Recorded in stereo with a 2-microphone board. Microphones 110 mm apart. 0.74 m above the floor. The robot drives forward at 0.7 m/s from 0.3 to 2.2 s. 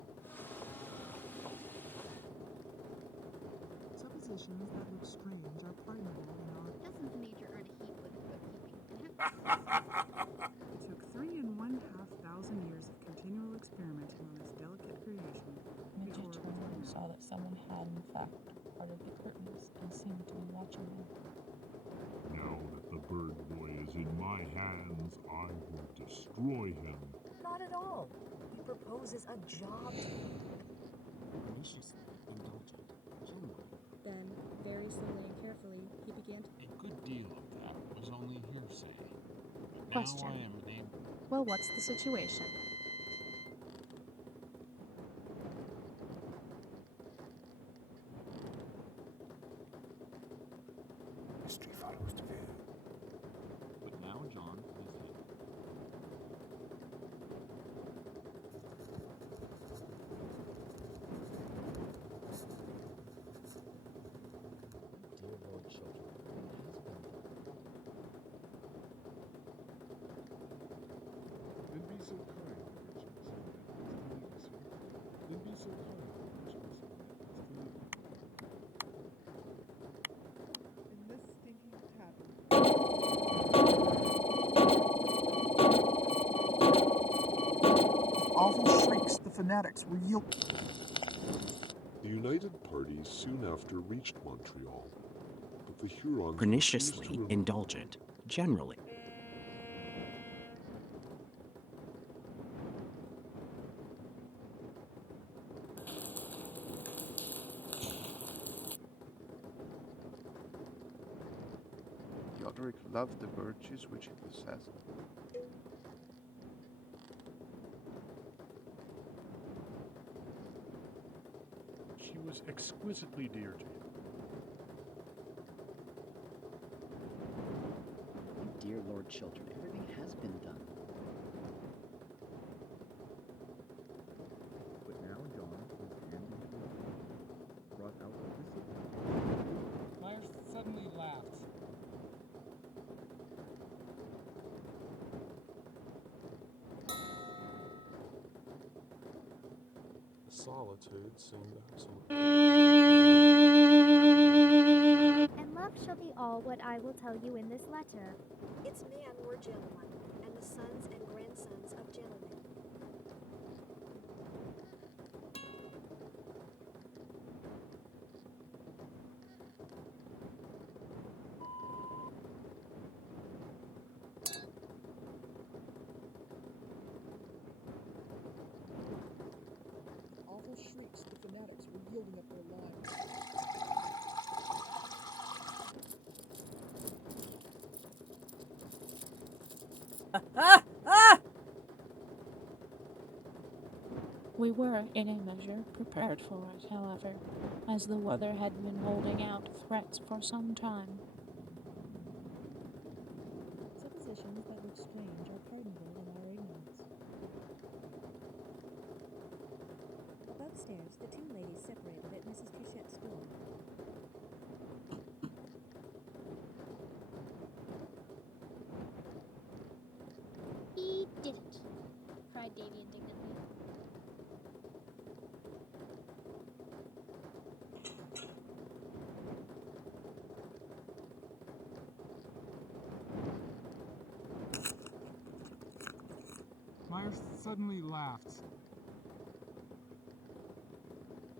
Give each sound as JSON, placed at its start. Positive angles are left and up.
{"t": 4.0, "sound": "a woman speaking", "side_deg": 40}
{"t": 6.8, "sound": "a woman speaking", "side_deg": 5}
{"t": 9.2, "sound": "laughter", "side_deg": -25}
{"t": 10.7, "sound": "a woman speaking", "side_deg": -25}
{"t": 16.0, "sound": "a woman speaking", "side_deg": -80}
{"t": 22.2, "sound": "a man speaking", "side_deg": -85}
{"t": 27.4, "sound": "a woman speaking", "side_deg": 25}
{"t": 29.6, "sound": "a whoosh", "side_deg": -65}
{"t": 31.4, "sound": "a woman speaking", "side_deg": 45}
{"t": 34.0, "sound": "a woman speaking", "side_deg": -50}
{"t": 36.6, "sound": "a man speaking", "side_deg": -80}
{"t": 39.9, "sound": "a woman speaking", "side_deg": -30}
{"t": 41.5, "sound": "a trumpet", "side_deg": 85}
{"t": 51.4, "sound": "whispering", "side_deg": -30}
{"t": 53.9, "sound": "a man speaking", "side_deg": -60}
{"t": 58.5, "sound": "writing", "side_deg": -35}
{"t": 64.9, "sound": "a man speaking", "side_deg": -60}
{"t": 71.7, "sound": "a man speaking", "side_deg": -10}
{"t": 75.3, "sound": "a man speaking", "side_deg": -85}
{"t": 77.9, "sound": "a clap", "side_deg": -20}
{"t": 80.9, "sound": "a woman speaking", "side_deg": -25}
{"t": 82.5, "sound": "an alarm", "side_deg": 65}
{"t": 88.2, "sound": "a woman speaking", "side_deg": 30}
{"t": 90.3, "sound": "frying", "side_deg": 55}
{"t": 92.0, "sound": "a man speaking", "side_deg": 65}
{"t": 96.4, "sound": "a woman speaking", "side_deg": 0}
{"t": 98.9, "sound": "a violin", "side_deg": 20}
{"t": 105.8, "sound": "dripping", "side_deg": 15}
{"t": 107.8, "sound": "a gunshot", "side_deg": -90}
{"t": 112.4, "sound": "a man speaking", "side_deg": 10}
{"t": 115.3, "sound": "a cowbell", "side_deg": 20}
{"t": 122.0, "sound": "a man speaking", "side_deg": -20}
{"t": 128.4, "sound": "a man speaking", "side_deg": 10}
{"t": 134.9, "sound": "a man speaking", "side_deg": 30}
{"t": 140.0, "sound": "a man speaking", "side_deg": -75}
{"t": 146.9, "sound": "a bell", "side_deg": -60}
{"t": 150.3, "sound": "a man speaking", "side_deg": -55}
{"t": 152.1, "sound": "a violin", "side_deg": -20}
{"t": 155.4, "sound": "a woman speaking", "side_deg": 15}
{"t": 158.6, "sound": "a woman speaking", "side_deg": 5}
{"t": 165.3, "sound": "a guitar", "side_deg": 80}
{"t": 171.4, "sound": "a flute", "side_deg": 65}
{"t": 174.2, "sound": "a clink", "side_deg": -60}
{"t": 180.1, "sound": "a woman speaking", "side_deg": -60}
{"t": 182.8, "sound": "a running tap", "side_deg": 40}
{"t": 185.8, "sound": "keys jangling", "side_deg": -55}
{"t": 190.1, "sound": "a scream", "side_deg": -20}
{"t": 194.4, "sound": "a woman speaking", "side_deg": -60}
{"t": 201.2, "sound": "a whoosh", "side_deg": 60}
{"t": 203.8, "sound": "a woman speaking", "side_deg": -75}
{"t": 210.3, "sound": "a woman speaking", "side_deg": -25}
{"t": 214.9, "sound": "tapping", "side_deg": -70}
{"t": 220.8, "sound": "a woman speaking", "side_deg": 45}
{"t": 227.8, "sound": "a squeak", "side_deg": -25}
{"t": 234.5, "sound": "chewing", "side_deg": 25}
{"t": 236.9, "sound": "a man speaking", "side_deg": 35}